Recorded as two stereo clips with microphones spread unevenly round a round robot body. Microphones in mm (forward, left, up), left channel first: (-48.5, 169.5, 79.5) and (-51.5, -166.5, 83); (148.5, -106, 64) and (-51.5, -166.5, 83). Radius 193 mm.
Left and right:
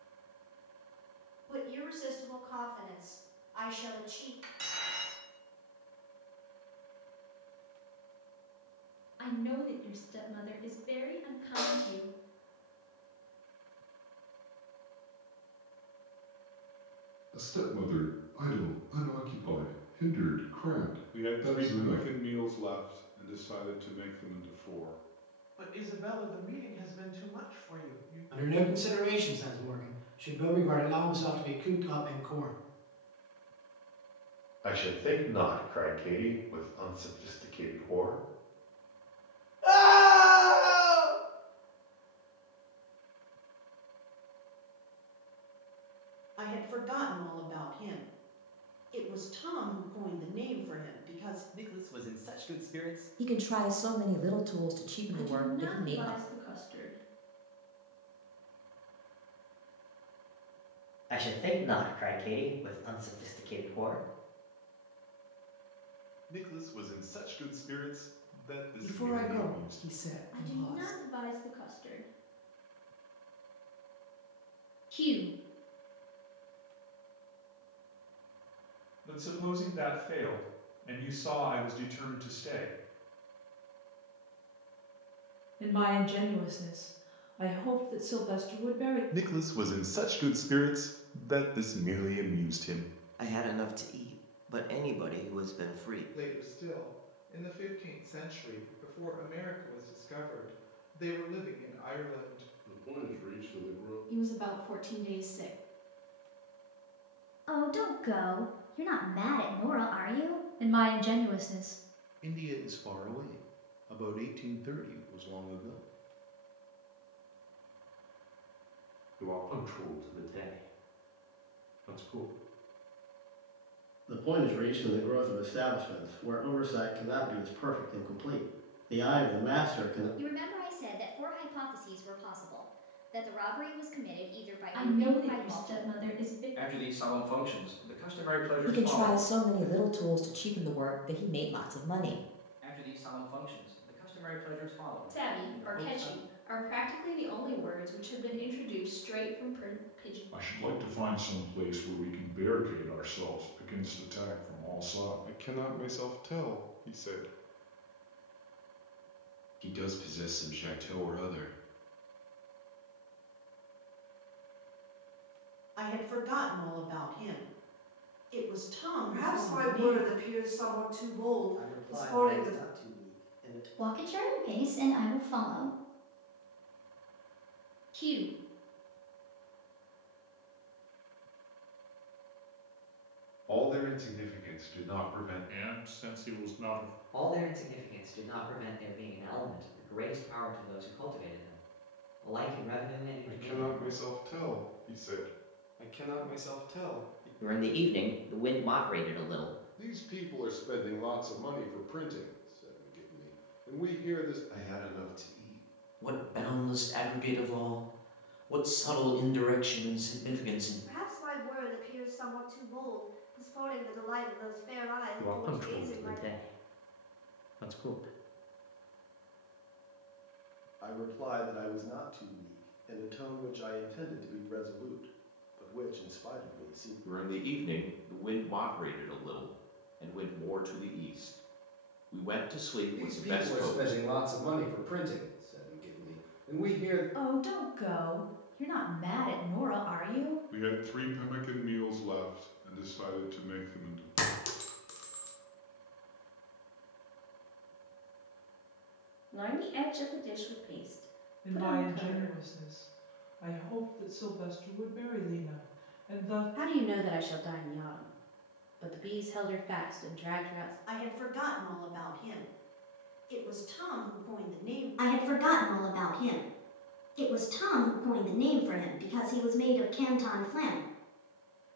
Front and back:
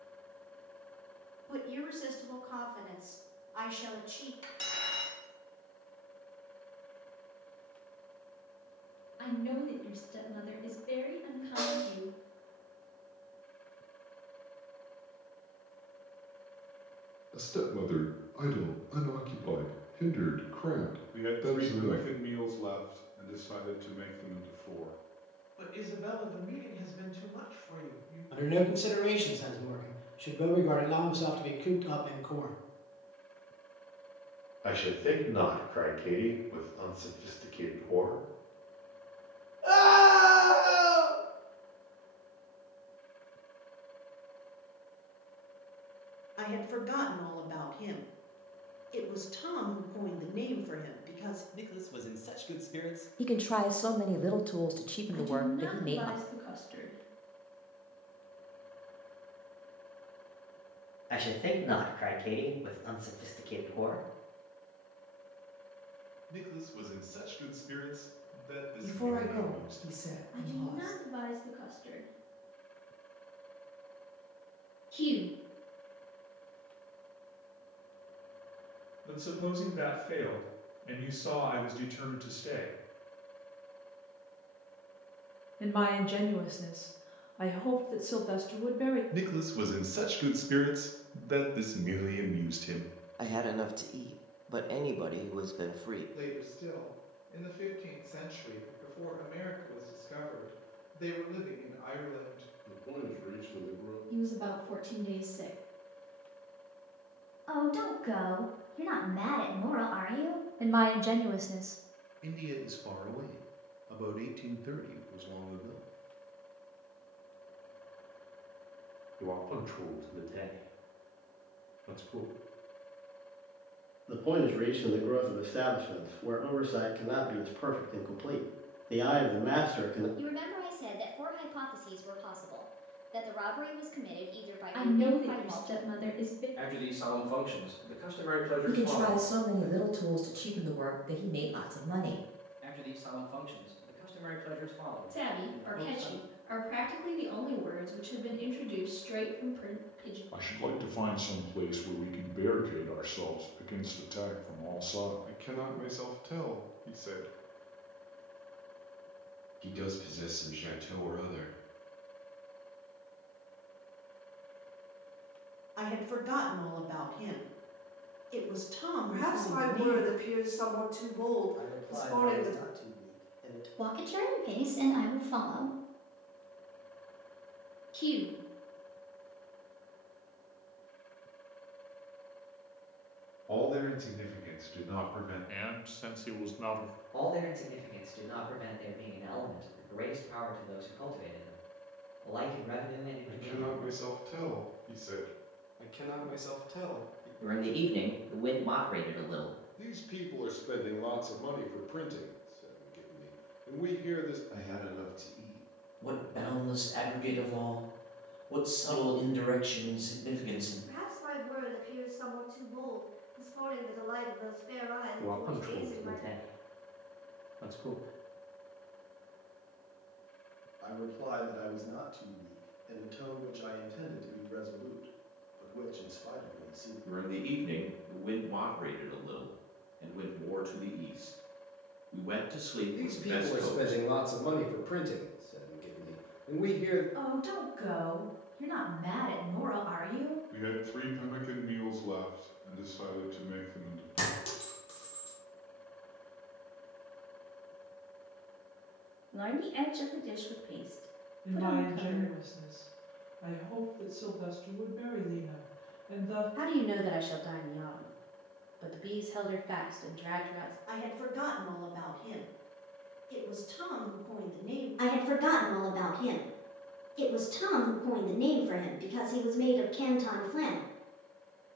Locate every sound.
1.5 s a woman speaking: 80° right, 1.9 m
4.4 s cutlery clinking: 95° right, 1.9 m
9.2 s a woman speaking: 40° left, 0.8 m
11.6 s a snare drum: 115° left, 1.4 m
17.3 s a man speaking: 70° right, 1.7 m
21.1 s a man speaking: 55° left, 0.7 m
25.6 s a woman speaking: 15° right, 1.3 m
28.3 s a man speaking: 40° right, 1.1 m
34.6 s a man speaking: 25° left, 1.0 m
39.6 s a scream: 140° left, 1.7 m
46.4 s a woman speaking: 20° right, 0.8 m
51.5 s a man speaking: 10° right, 0.6 m
53.2 s a woman speaking: 60° right, 0.6 m
55.1 s a woman speaking: 70° right, 2.0 m
61.1 s a man speaking: 30° left, 1.0 m
66.3 s a man speaking: 170° left, 1.0 m
68.8 s a woman speaking: 95° left, 0.8 m
70.3 s a woman speaking: 110° left, 0.7 m
74.9 s a woman speaking: 115° left, 0.7 m
79.0 s a man speaking: 10° left, 1.0 m
85.6 s a woman speaking: 45° right, 0.7 m
89.1 s a man speaking: 170° right, 0.5 m
93.2 s a man speaking: 95° right, 0.5 m
96.1 s a woman speaking: 40° left, 0.7 m
102.7 s a man speaking: straight ahead, 1.0 m
104.1 s a woman speaking: 125° left, 1.3 m
107.5 s a woman speaking: 95° left, 0.5 m
110.6 s a woman speaking: 85° right, 0.7 m
112.2 s a man speaking: 145° right, 0.6 m
119.2 s a man speaking: 115° right, 1.2 m
124.1 s a man speaking: 75° right, 1.2 m
130.2 s a woman speaking: 115° right, 0.9 m
134.7 s a woman speaking: 80° right, 1.6 m
136.6 s a man speaking: 85° left, 1.2 m
138.7 s a woman speaking: 160° left, 0.8 m
142.6 s a man speaking: 105° right, 1.5 m
145.1 s a woman speaking: 145° left, 1.8 m
150.3 s a man speaking: 45° right, 0.9 m
155.2 s a man speaking: 115° left, 0.5 m
159.6 s a man speaking: 110° left, 1.0 m
165.8 s a woman speaking: 85° right, 1.5 m
169.1 s a woman speaking: 55° right, 1.7 m
171.6 s a man speaking: 35° right, 1.1 m
173.8 s a woman speaking: 100° right, 1.6 m
177.9 s a woman speaking: 40° right, 0.9 m
183.5 s a man speaking: 105° left, 1.6 m
185.5 s a man speaking: 55° right, 0.6 m
187.1 s a man speaking: 75° left, 0.9 m
193.3 s a man speaking: 135° left, 1.5 m
195.8 s a man speaking: 45° left, 0.8 m
197.4 s a man speaking: 145° left, 0.6 m
199.8 s a man speaking: 20° left, 0.6 m
204.5 s a man speaking: 140° left, 1.9 m
206.0 s a man speaking: 70° left, 0.9 m
210.8 s a woman speaking: 150° left, 1.5 m
215.2 s a man speaking: 120° left, 0.6 m
220.8 s a man speaking: 170° left, 1.0 m
227.1 s a man speaking: 165° left, 0.8 m
232.9 s a man speaking: 20° right, 0.7 m
237.1 s a woman speaking: 155° left, 1.0 m
240.5 s a man speaking: 80° left, 0.7 m
244.2 s a clink: 65° left, 0.6 m
249.3 s a woman speaking: 160° left, 1.8 m
251.4 s a woman speaking: 125° left, 1.8 m
256.6 s a woman speaking: 125° right, 0.8 m
260.9 s a woman speaking: 100° left, 2.0 m
265.0 s a woman speaking: 70° left, 1.3 m